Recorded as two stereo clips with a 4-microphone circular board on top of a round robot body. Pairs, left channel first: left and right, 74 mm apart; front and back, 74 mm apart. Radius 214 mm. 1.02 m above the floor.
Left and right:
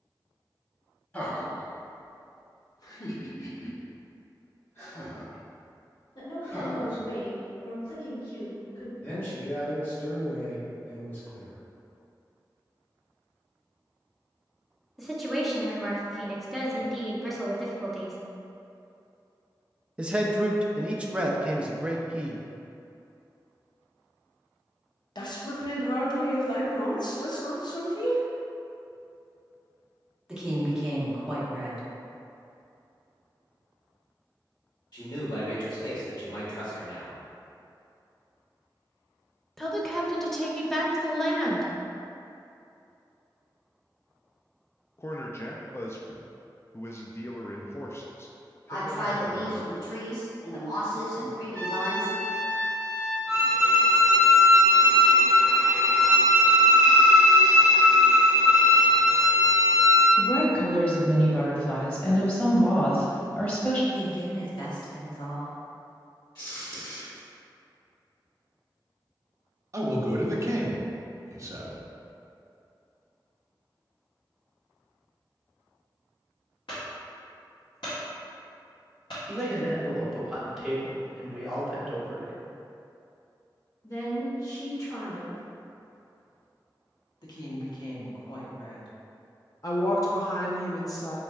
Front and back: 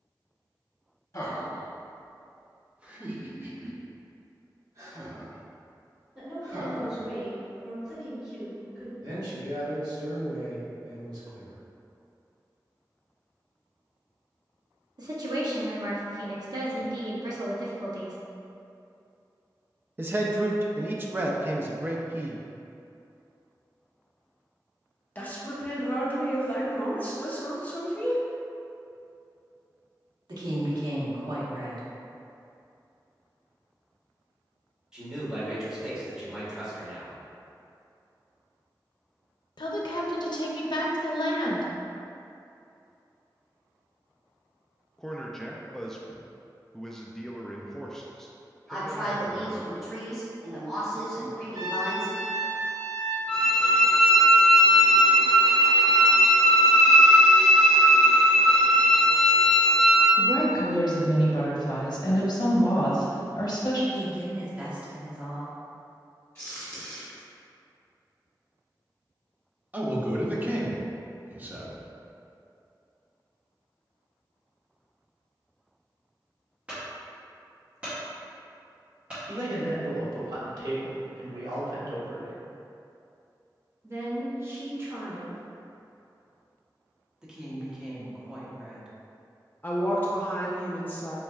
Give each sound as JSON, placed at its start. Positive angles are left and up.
{"t": 1.1, "sound": "laughter", "azimuth_deg": 35, "distance_m": 1.1}
{"t": 6.2, "sound": "a woman speaking", "azimuth_deg": 100, "distance_m": 1.9}
{"t": 9.0, "sound": "a man speaking", "azimuth_deg": 155, "distance_m": 1.3}
{"t": 15.0, "sound": "a woman speaking", "azimuth_deg": 180, "distance_m": 1.0}
{"t": 20.0, "sound": "a man speaking", "azimuth_deg": -150, "distance_m": 0.6}
{"t": 25.1, "sound": "a woman speaking", "azimuth_deg": 65, "distance_m": 0.7}
{"t": 30.3, "sound": "a woman speaking", "azimuth_deg": -170, "distance_m": 1.2}
{"t": 34.9, "sound": "a man speaking", "azimuth_deg": 100, "distance_m": 1.6}
{"t": 39.6, "sound": "a woman speaking", "azimuth_deg": 5, "distance_m": 0.6}
{"t": 45.0, "sound": "a man speaking", "azimuth_deg": 80, "distance_m": 0.6}
{"t": 48.7, "sound": "a woman speaking", "azimuth_deg": 95, "distance_m": 1.4}
{"t": 51.5, "sound": "a trumpet", "azimuth_deg": 150, "distance_m": 1.3}
{"t": 53.3, "sound": "a violin", "azimuth_deg": 10, "distance_m": 0.6}
{"t": 60.2, "sound": "a woman speaking", "azimuth_deg": 30, "distance_m": 0.8}
{"t": 63.9, "sound": "a woman speaking", "azimuth_deg": 105, "distance_m": 1.4}
{"t": 66.3, "sound": "a crack", "azimuth_deg": 65, "distance_m": 1.6}
{"t": 69.7, "sound": "a man speaking", "azimuth_deg": -120, "distance_m": 0.8}
{"t": 76.7, "sound": "a clunk", "azimuth_deg": 105, "distance_m": 0.6}
{"t": 79.3, "sound": "a man speaking", "azimuth_deg": -175, "distance_m": 1.5}
{"t": 83.8, "sound": "a woman speaking", "azimuth_deg": 130, "distance_m": 1.7}
{"t": 87.2, "sound": "a woman speaking", "azimuth_deg": 100, "distance_m": 1.1}
{"t": 89.6, "sound": "a woman speaking", "azimuth_deg": 60, "distance_m": 0.6}